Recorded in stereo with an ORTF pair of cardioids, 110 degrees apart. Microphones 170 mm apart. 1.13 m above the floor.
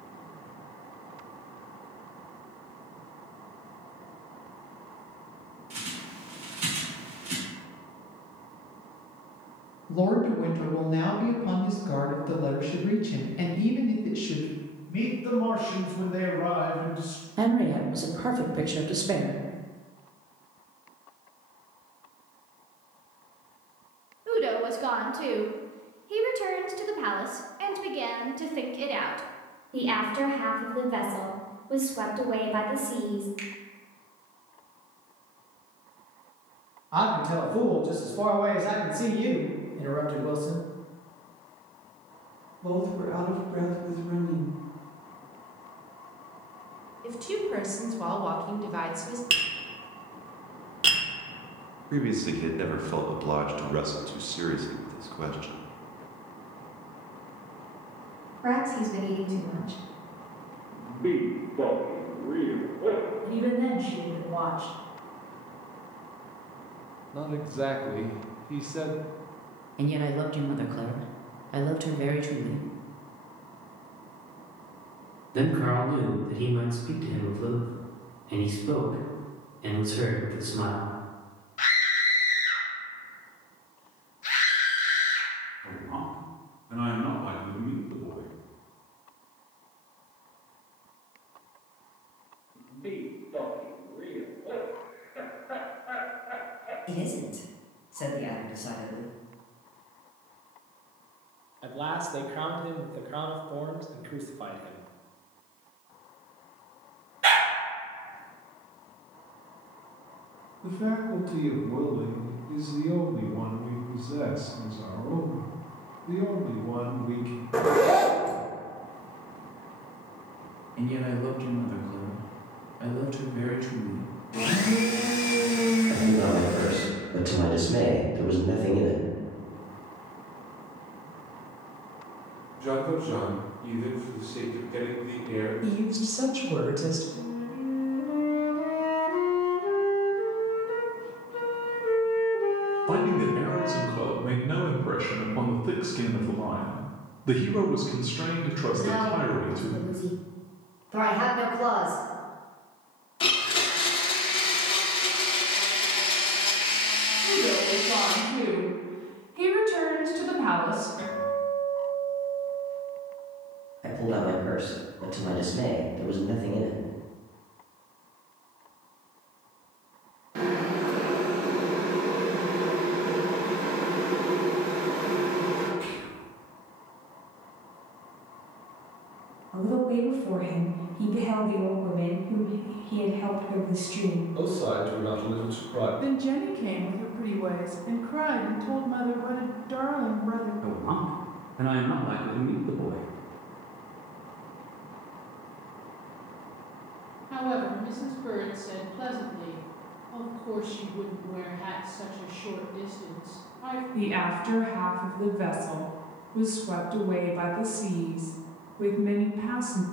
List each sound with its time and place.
5.7 s a bird: 45° right, 1.3 m
9.9 s a woman speaking: 70° left, 1.0 m
14.9 s a man speaking: 65° left, 1.0 m
17.4 s a woman speaking: 25° right, 0.7 m
24.3 s a woman speaking: 50° right, 0.7 m
29.7 s a woman speaking: 35° right, 1.1 m
33.4 s a finger snap: 65° right, 0.8 m
36.9 s a man speaking: 25° right, 1.4 m
42.6 s a woman speaking: 45° right, 2.0 m
47.0 s a woman speaking: 5° right, 0.8 m
49.3 s tapping: 35° right, 1.0 m
51.9 s a man speaking: 55° right, 0.6 m
58.4 s a woman speaking: 55° right, 1.6 m
60.7 s a man speaking: 15° right, 0.6 m
63.2 s a woman speaking: 45° right, 1.8 m
67.1 s a man speaking: 5° right, 0.5 m
69.8 s a woman speaking: 55° right, 0.6 m
75.3 s a man speaking: 65° right, 1.9 m
81.6 s a scream: 55° left, 0.9 m
85.6 s a man speaking: 40° right, 2.0 m
92.5 s a man speaking: 5° right, 0.9 m
96.9 s a man speaking: 65° left, 1.0 m
101.6 s a man speaking: 40° right, 0.7 m
107.2 s a dog barking: 60° right, 1.9 m
110.6 s a man speaking: 35° right, 1.8 m
117.5 s a zipper: straight ahead, 0.7 m
120.8 s a woman speaking: 60° right, 1.2 m
124.3 s a blender: 70° left, 1.0 m
125.9 s a man speaking: 70° right, 1.8 m
132.6 s a man speaking: 30° right, 1.4 m
135.6 s a woman speaking: 20° right, 1.0 m
137.1 s a flute: 40° left, 0.6 m
142.9 s a man speaking: 20° right, 0.7 m
148.7 s a woman speaking: 35° right, 1.4 m
153.2 s a blender: 35° left, 0.6 m
157.2 s a woman speaking: 35° right, 1.6 m
161.0 s a guitar: 65° right, 1.2 m
163.8 s a man speaking: 45° right, 1.9 m
170.3 s boiling: 65° right, 0.9 m
175.8 s whispering: 30° right, 1.5 m
179.5 s a woman speaking: 35° right, 1.6 m
184.3 s a man speaking: 35° right, 1.4 m
186.0 s a woman speaking: 25° right, 0.5 m
190.6 s a man speaking: 60° right, 0.5 m
197.3 s a woman speaking: 5° right, 0.6 m
203.9 s a woman speaking: 60° right, 1.3 m